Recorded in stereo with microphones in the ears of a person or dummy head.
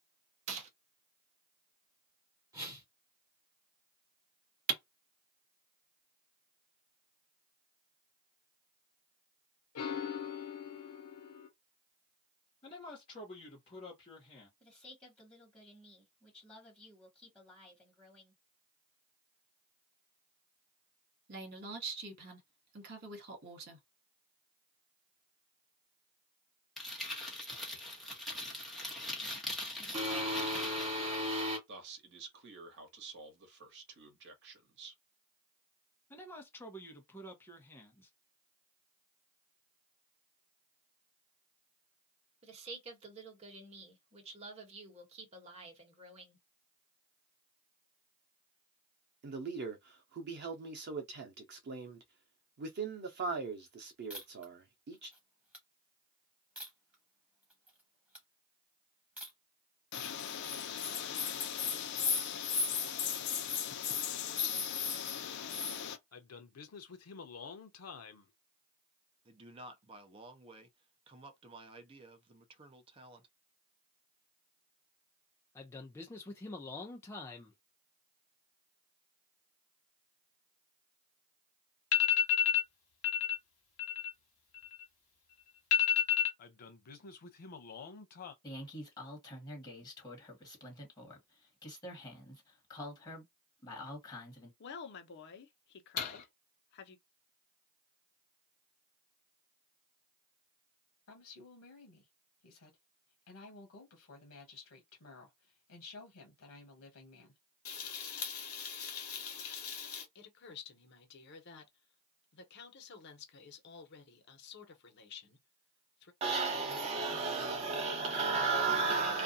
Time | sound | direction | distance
0.5 | a gunshot | 35° right (ahead or behind) | 0.6 m
2.5 | a whoosh | 15° right (ahead or behind) | 1.5 m
4.7 | a clap | 45° right (ahead or behind) | 1.0 m
9.8 | a piano | 80° left | 0.8 m
12.6 | a man speaking | 30° left (ahead or behind) | 1.2 m
14.6 | a woman speaking | 10° left (ahead or behind) | 1.5 m
21.3 | a woman speaking | 50° right (ahead or behind) | 1.6 m
26.8 | crumpling | 5° left (ahead or behind) | 1.0 m
29.9 | a blender | 30° right (ahead or behind) | 1.5 m
31.7 | a man speaking | 55° right (ahead or behind) | 1.2 m
36.1 | a man speaking | 15° left (ahead or behind) | 0.9 m
42.4 | a woman speaking | 30° right (ahead or behind) | 1.3 m
49.2 | a man speaking | 55° right (ahead or behind) | 0.6 m
54.1 | a camera shutter | 10° right (ahead or behind) | 0.6 m
59.9 | a bird | 65° left (ahead or behind) | 0.7 m
66.1 | a man speaking | 70° left (ahead or behind) | 0.6 m
69.2 | a man speaking | 25° right (ahead or behind) | 0.6 m
75.5 | a man speaking | 15° left (ahead or behind) | 0.5 m
81.9 | an alarm | 65° left (ahead or behind) | 1.0 m
86.4 | a man speaking | 45° left (ahead or behind) | 0.6 m
88.4 | a man speaking | 25° left (ahead or behind) | 1.6 m
94.6 | a woman speaking | 55° left (ahead or behind) | 0.8 m
96.0 | a door slam | 40° left (ahead or behind) | 1.3 m
101.1 | a woman speaking | 85° left | 1.2 m
107.7 | frying | 65° left (ahead or behind) | 0.9 m
110.2 | a woman speaking | 60° left (ahead or behind) | 1.0 m
116.2 | a zipper | 35° right (ahead or behind) | 0.6 m